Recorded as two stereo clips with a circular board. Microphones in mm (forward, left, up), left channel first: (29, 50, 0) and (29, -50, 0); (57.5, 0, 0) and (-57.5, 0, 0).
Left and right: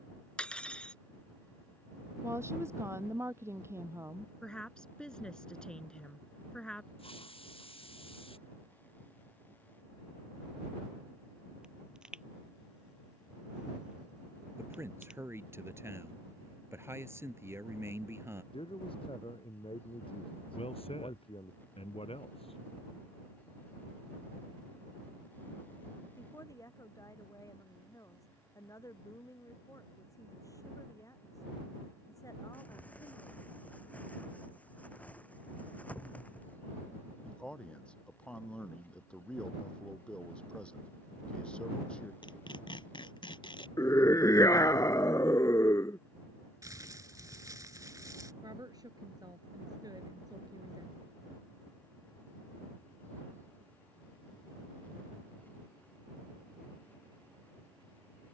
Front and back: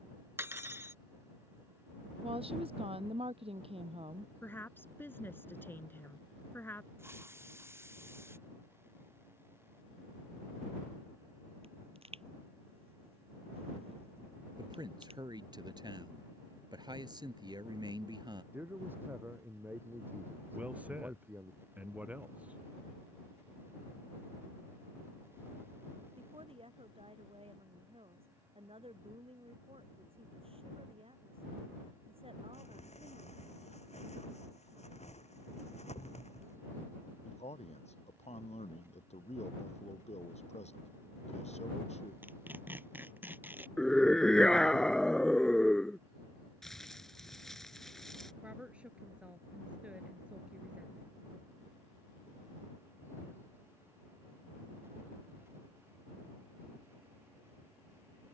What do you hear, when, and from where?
0.4 s cutlery clinking: 150° left
2.2 s a woman speaking: 150° right
4.4 s a woman speaking: 25° left
7.0 s a hiss: 110° left
11.6 s a pop: 170° right
14.6 s a man speaking: 145° right
18.5 s a man speaking: 110° left
20.5 s a man speaking: 100° left
26.2 s a woman speaking: 145° left
32.5 s crumpling: 15° left
37.2 s a man speaking: 10° left
42.2 s tearing paper: 110° left
43.8 s a scream: 80° left
46.6 s crumpling: 85° right
48.4 s a woman speaking: 105° right